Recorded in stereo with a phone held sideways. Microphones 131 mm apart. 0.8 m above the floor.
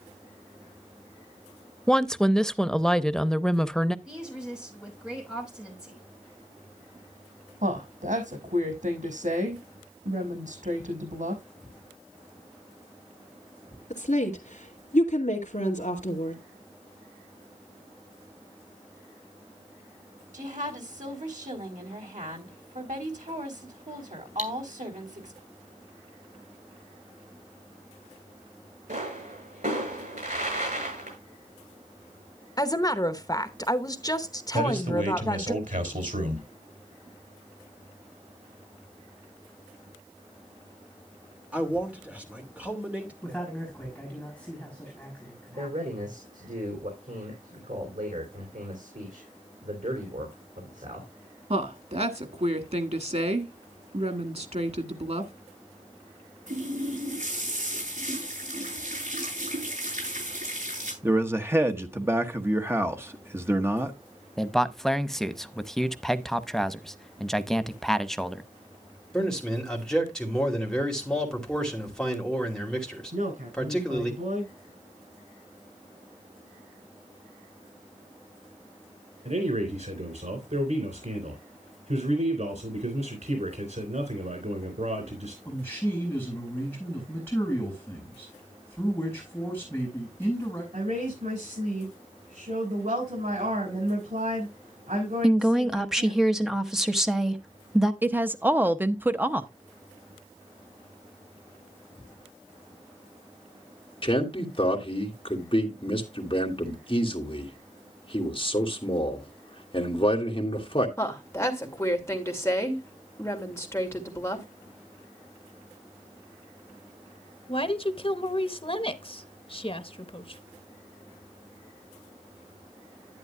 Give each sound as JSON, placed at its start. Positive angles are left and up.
{"t": 1.9, "sound": "a woman speaking", "side_deg": 5, "distance_m": 0.5}
{"t": 4.0, "sound": "a woman speaking", "side_deg": -5, "distance_m": 5.0}
{"t": 7.6, "sound": "a woman speaking", "side_deg": -70, "distance_m": 6.0}
{"t": 13.9, "sound": "a woman speaking", "side_deg": 65, "distance_m": 2.0}
{"t": 20.3, "sound": "a woman speaking", "side_deg": -70, "distance_m": 3.5}
{"t": 24.4, "sound": "cutlery clinking", "side_deg": -80, "distance_m": 3.0}
{"t": 28.9, "sound": "a pop", "side_deg": -90, "distance_m": 6.0}
{"t": 32.6, "sound": "a woman speaking", "side_deg": 30, "distance_m": 0.8}
{"t": 34.5, "sound": "a man speaking", "side_deg": -80, "distance_m": 3.0}
{"t": 41.5, "sound": "a man speaking", "side_deg": -10, "distance_m": 2.5}
{"t": 43.2, "sound": "a man speaking", "side_deg": 10, "distance_m": 6.0}
{"t": 45.6, "sound": "a man speaking", "side_deg": -75, "distance_m": 3.5}
{"t": 51.5, "sound": "a woman speaking", "side_deg": -55, "distance_m": 1.5}
{"t": 56.5, "sound": "a running tap", "side_deg": -85, "distance_m": 8.0}
{"t": 61.0, "sound": "a man speaking", "side_deg": -20, "distance_m": 0.9}
{"t": 64.4, "sound": "a man speaking", "side_deg": 5, "distance_m": 0.7}
{"t": 69.1, "sound": "a man speaking", "side_deg": 5, "distance_m": 2.5}
{"t": 73.1, "sound": "a man speaking", "side_deg": -80, "distance_m": 7.5}
{"t": 79.2, "sound": "a man speaking", "side_deg": -70, "distance_m": 3.5}
{"t": 85.5, "sound": "a man speaking", "side_deg": 10, "distance_m": 5.5}
{"t": 90.7, "sound": "a woman speaking", "side_deg": -80, "distance_m": 7.0}
{"t": 95.2, "sound": "a woman speaking", "side_deg": -5, "distance_m": 0.9}
{"t": 98.0, "sound": "a woman speaking", "side_deg": -15, "distance_m": 0.5}
{"t": 104.0, "sound": "a man speaking", "side_deg": 40, "distance_m": 1.9}
{"t": 111.0, "sound": "a woman speaking", "side_deg": 20, "distance_m": 2.5}
{"t": 117.5, "sound": "a woman speaking", "side_deg": 45, "distance_m": 0.9}